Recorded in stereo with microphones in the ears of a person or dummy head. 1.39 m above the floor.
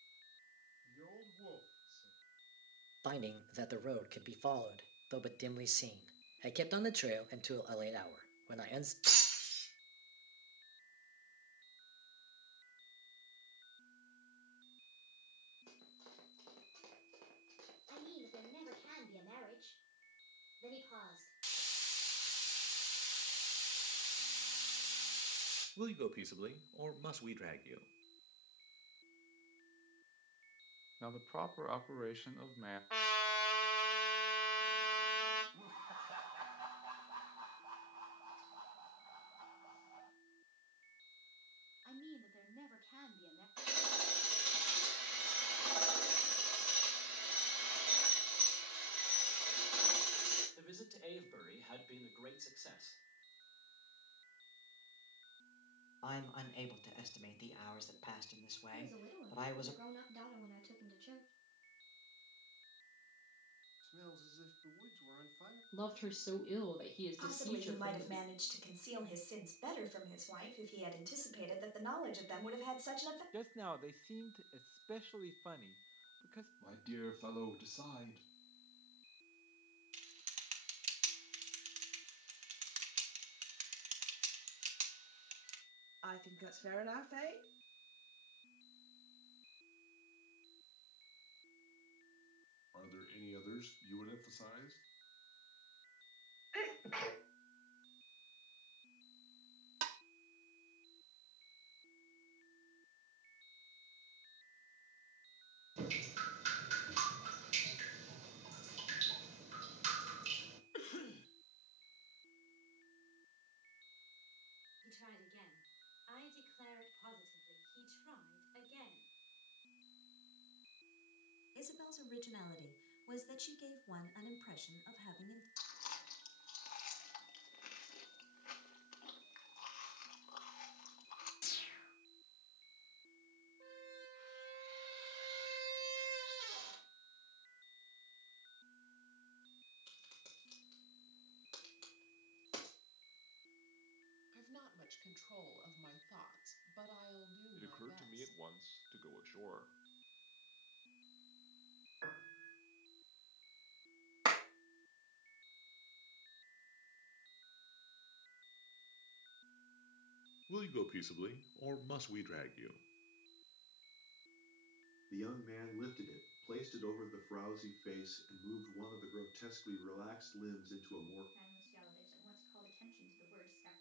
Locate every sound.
0.8 s a man speaking: 85° right, 6 m
3.0 s a man speaking: 45° right (ahead or behind), 0.7 m
9.0 s breaking glass: 80° right, 6.5 m
15.7 s running footsteps: 35° right (ahead or behind), 3.5 m; by 18.9 s 65° right (ahead or behind), 3.5 m
17.9 s a woman speaking: 35° right (ahead or behind), 5 m
21.4 s frying: 35° right (ahead or behind), 1.4 m
25.8 s a man speaking: 55° right (ahead or behind), 0.8 m
31.0 s a man speaking: centre (ahead or behind), 0.8 m
32.9 s a trumpet: 5° left (ahead or behind), 2 m
35.5 s laughter: 25° right (ahead or behind), 1.0 m
41.8 s a woman speaking: 15° right (ahead or behind), 2.5 m
43.6 s hammering: 65° right (ahead or behind), 6 m
50.5 s a man speaking: 10° right (ahead or behind), 3.5 m
56.0 s a man speaking: 30° left (ahead or behind), 1.6 m
58.7 s a woman speaking: 60° right (ahead or behind), 6.5 m
63.8 s a man speaking: 85° right, 2.5 m
65.7 s a woman speaking: 5° left (ahead or behind), 1.4 m
67.2 s a woman speaking: 30° right (ahead or behind), 4 m
73.3 s a man speaking: 5° right (ahead or behind), 0.6 m
76.6 s a man speaking: 10° right (ahead or behind), 1.9 m
79.9 s typing on a keyboard: 40° right (ahead or behind), 0.7 m
86.0 s a woman speaking: 55° right (ahead or behind), 1.7 m
92.7 s a man speaking: 35° left (ahead or behind), 1.7 m
96.5 s a sneeze: 5° left (ahead or behind), 2 m
99.8 s tapping: 45° right (ahead or behind), 0.5 m
105.8 s dripping: 40° right (ahead or behind), 1.0 m
110.7 s a cough: 45° left (ahead or behind), 1.1 m
114.8 s a woman speaking: 65° right (ahead or behind), 5.5 m
121.5 s a woman speaking: 80° left, 1.4 m
125.6 s chewing: 55° left (ahead or behind), 0.8 m
131.4 s a whoosh: 55° left (ahead or behind), 0.9 m
133.6 s a squeak: 65° right (ahead or behind), 2.5 m
139.9 s a crack: 30° right (ahead or behind), 3 m
144.3 s a woman speaking: 60° right (ahead or behind), 2.5 m
147.6 s a man speaking: 10° right (ahead or behind), 0.9 m
152.0 s a piano: 50° right (ahead or behind), 2.5 m
154.2 s a clap: 20° right (ahead or behind), 1.9 m
160.5 s a man speaking: 55° left (ahead or behind), 0.7 m
165.1 s a man speaking: 5° left (ahead or behind), 3 m
171.3 s a woman speaking: 55° right (ahead or behind), 3.5 m